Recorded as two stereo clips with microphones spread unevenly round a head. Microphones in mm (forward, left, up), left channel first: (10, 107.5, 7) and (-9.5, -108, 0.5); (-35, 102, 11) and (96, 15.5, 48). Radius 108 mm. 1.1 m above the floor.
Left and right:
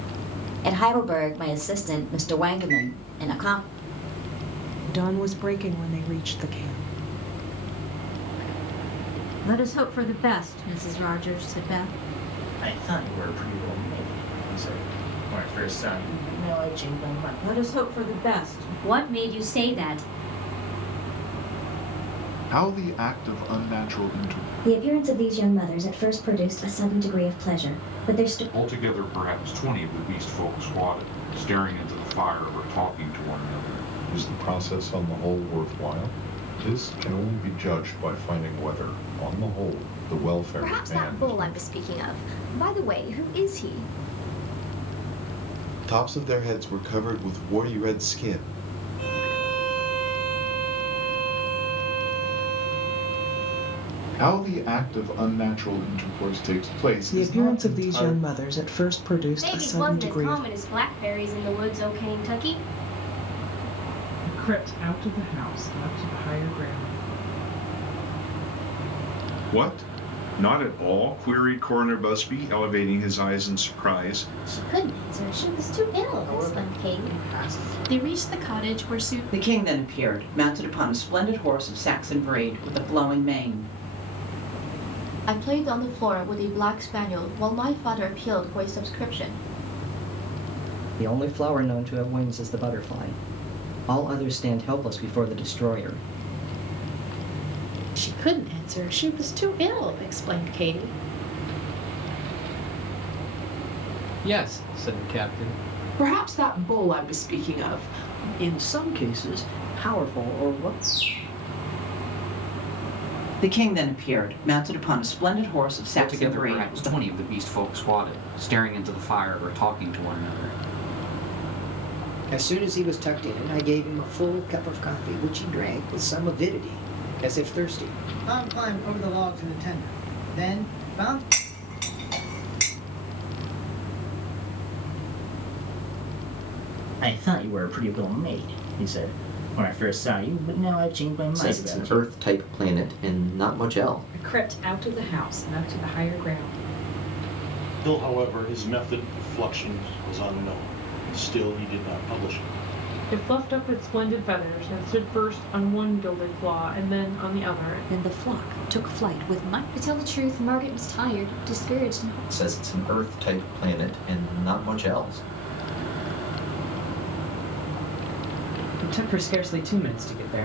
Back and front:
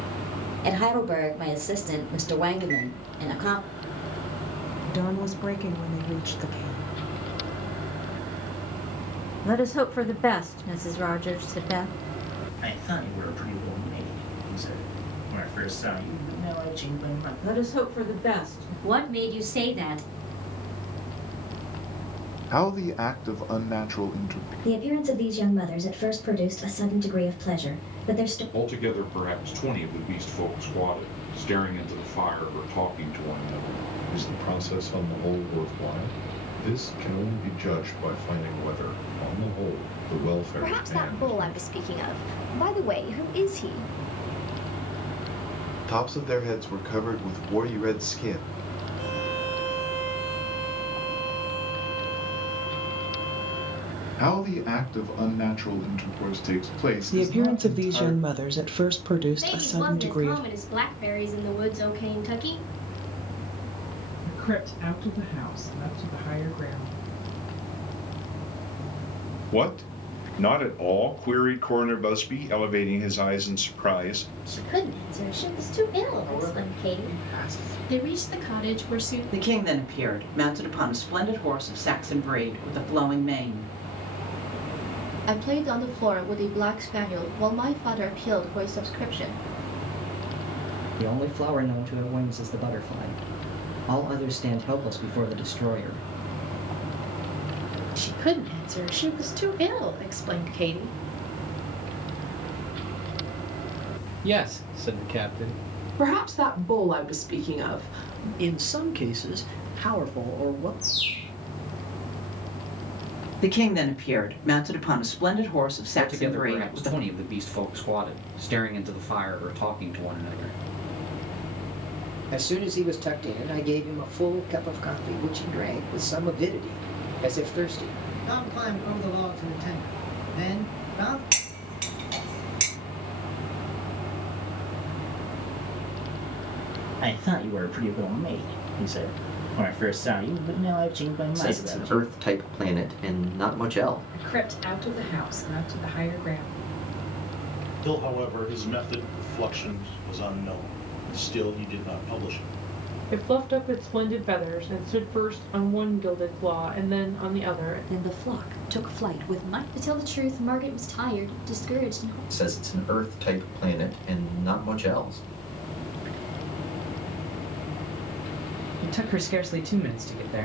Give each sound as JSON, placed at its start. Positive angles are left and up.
{"t": 0.6, "sound": "a woman speaking", "azimuth_deg": -5, "distance_m": 1.6}
{"t": 2.6, "sound": "a microwave", "azimuth_deg": -40, "distance_m": 1.7}
{"t": 4.9, "sound": "a woman speaking", "azimuth_deg": 180, "distance_m": 0.6}
{"t": 9.4, "sound": "a woman speaking", "azimuth_deg": 80, "distance_m": 0.6}
{"t": 12.6, "sound": "a man speaking", "azimuth_deg": 160, "distance_m": 4.0}
{"t": 17.4, "sound": "a woman speaking", "azimuth_deg": 145, "distance_m": 3.0}
{"t": 18.8, "sound": "a woman speaking", "azimuth_deg": -10, "distance_m": 1.5}
{"t": 22.5, "sound": "a man speaking", "azimuth_deg": 75, "distance_m": 0.7}
{"t": 24.6, "sound": "a woman speaking", "azimuth_deg": 155, "distance_m": 1.8}
{"t": 28.5, "sound": "a man speaking", "azimuth_deg": 130, "distance_m": 3.0}
{"t": 34.1, "sound": "a man speaking", "azimuth_deg": 140, "distance_m": 3.0}
{"t": 40.6, "sound": "a woman speaking", "azimuth_deg": 130, "distance_m": 0.6}
{"t": 45.9, "sound": "a man speaking", "azimuth_deg": -145, "distance_m": 0.8}
{"t": 49.0, "sound": "a violin", "azimuth_deg": 135, "distance_m": 1.8}
{"t": 54.2, "sound": "a man speaking", "azimuth_deg": 150, "distance_m": 1.4}
{"t": 57.1, "sound": "a woman speaking", "azimuth_deg": 20, "distance_m": 0.6}
{"t": 59.4, "sound": "a woman speaking", "azimuth_deg": 160, "distance_m": 2.5}
{"t": 64.3, "sound": "a woman speaking", "azimuth_deg": 180, "distance_m": 1.4}
{"t": 69.5, "sound": "a man speaking", "azimuth_deg": 120, "distance_m": 1.0}
{"t": 74.5, "sound": "a woman speaking", "azimuth_deg": 160, "distance_m": 2.0}
{"t": 76.2, "sound": "a man speaking", "azimuth_deg": 135, "distance_m": 3.0}
{"t": 77.9, "sound": "a woman speaking", "azimuth_deg": 170, "distance_m": 1.5}
{"t": 79.3, "sound": "a woman speaking", "azimuth_deg": -40, "distance_m": 1.4}
{"t": 85.3, "sound": "a woman speaking", "azimuth_deg": 0, "distance_m": 1.7}
{"t": 91.0, "sound": "a man speaking", "azimuth_deg": -5, "distance_m": 0.9}
{"t": 98.0, "sound": "a woman speaking", "azimuth_deg": -60, "distance_m": 0.8}
{"t": 104.2, "sound": "a man speaking", "azimuth_deg": -5, "distance_m": 0.8}
{"t": 106.0, "sound": "a woman speaking", "azimuth_deg": -50, "distance_m": 1.9}
{"t": 108.4, "sound": "a man speaking", "azimuth_deg": 0, "distance_m": 0.9}
{"t": 110.8, "sound": "a bird", "azimuth_deg": 165, "distance_m": 2.5}
{"t": 113.4, "sound": "a woman speaking", "azimuth_deg": 140, "distance_m": 1.5}
{"t": 116.0, "sound": "a man speaking", "azimuth_deg": -75, "distance_m": 0.9}
{"t": 122.3, "sound": "a man speaking", "azimuth_deg": -85, "distance_m": 0.7}
{"t": 128.3, "sound": "a man speaking", "azimuth_deg": 145, "distance_m": 4.0}
{"t": 131.3, "sound": "cutlery clinking", "azimuth_deg": 0, "distance_m": 2.0}
{"t": 137.0, "sound": "a man speaking", "azimuth_deg": -85, "distance_m": 1.1}
{"t": 141.3, "sound": "a man speaking", "azimuth_deg": -135, "distance_m": 0.7}
{"t": 144.1, "sound": "a woman speaking", "azimuth_deg": 140, "distance_m": 2.5}
{"t": 147.8, "sound": "a man speaking", "azimuth_deg": 155, "distance_m": 3.5}
{"t": 153.1, "sound": "a woman speaking", "azimuth_deg": 5, "distance_m": 1.4}
{"t": 157.9, "sound": "a woman speaking", "azimuth_deg": -60, "distance_m": 0.8}
{"t": 159.8, "sound": "a woman speaking", "azimuth_deg": -50, "distance_m": 1.5}
{"t": 162.3, "sound": "a man speaking", "azimuth_deg": 150, "distance_m": 3.5}
{"t": 168.8, "sound": "a man speaking", "azimuth_deg": -35, "distance_m": 0.8}